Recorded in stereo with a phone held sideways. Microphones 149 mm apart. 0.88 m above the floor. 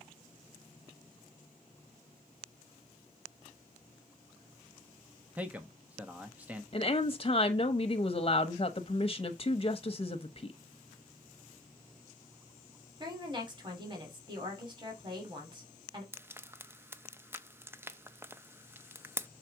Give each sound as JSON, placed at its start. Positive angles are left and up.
{"t": 5.4, "sound": "a man speaking", "side_deg": -10, "distance_m": 0.7}
{"t": 6.7, "sound": "a woman speaking", "side_deg": 40, "distance_m": 0.9}
{"t": 13.0, "sound": "a woman speaking", "side_deg": -30, "distance_m": 3.0}
{"t": 16.1, "sound": "frying", "side_deg": -15, "distance_m": 0.5}